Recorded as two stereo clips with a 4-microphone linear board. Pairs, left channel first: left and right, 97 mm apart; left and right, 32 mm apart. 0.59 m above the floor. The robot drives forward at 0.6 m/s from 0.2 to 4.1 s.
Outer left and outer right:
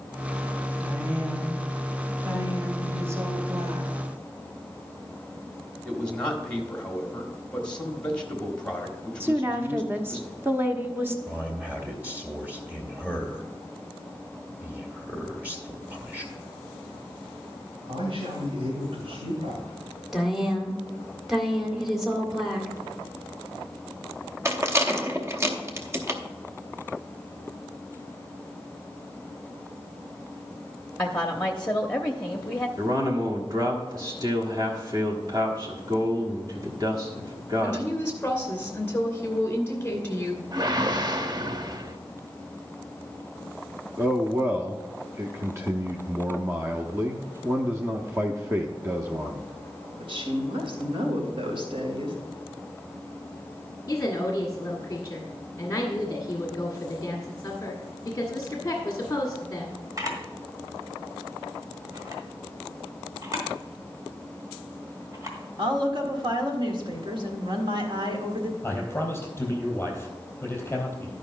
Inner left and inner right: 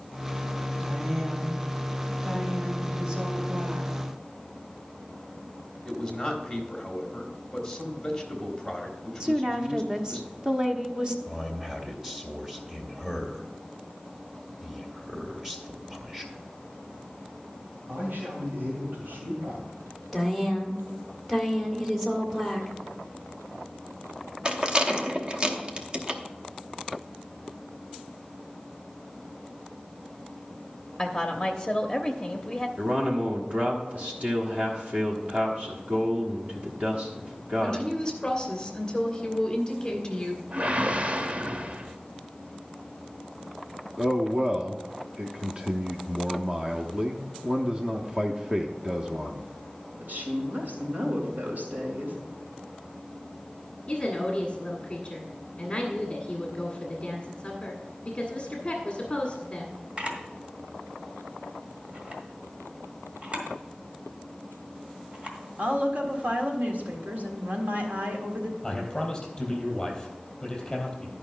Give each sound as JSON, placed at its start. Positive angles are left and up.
{"t": 0.8, "sound": "a woman speaking", "side_deg": -15, "distance_m": 3.0}
{"t": 5.8, "sound": "a man speaking", "side_deg": 10, "distance_m": 1.8}
{"t": 9.2, "sound": "a woman speaking", "side_deg": -25, "distance_m": 0.9}
{"t": 11.2, "sound": "a man speaking", "side_deg": -15, "distance_m": 1.7}
{"t": 17.9, "sound": "a man speaking", "side_deg": -70, "distance_m": 2.5}
{"t": 20.1, "sound": "a woman speaking", "side_deg": -5, "distance_m": 1.9}
{"t": 24.4, "sound": "a rattle", "side_deg": -30, "distance_m": 0.9}
{"t": 31.0, "sound": "a woman speaking", "side_deg": 10, "distance_m": 0.8}
{"t": 32.8, "sound": "a man speaking", "side_deg": -40, "distance_m": 1.4}
{"t": 37.6, "sound": "a woman speaking", "side_deg": 20, "distance_m": 2.5}
{"t": 40.5, "sound": "a whoosh", "side_deg": -45, "distance_m": 0.6}
{"t": 44.0, "sound": "a man speaking", "side_deg": -30, "distance_m": 0.7}
{"t": 50.0, "sound": "a woman speaking", "side_deg": -70, "distance_m": 2.5}
{"t": 53.9, "sound": "a woman speaking", "side_deg": 25, "distance_m": 1.6}
{"t": 60.0, "sound": "a camera shutter", "side_deg": -40, "distance_m": 1.6}
{"t": 65.6, "sound": "a woman speaking", "side_deg": -55, "distance_m": 1.7}
{"t": 68.6, "sound": "a man speaking", "side_deg": 25, "distance_m": 3.5}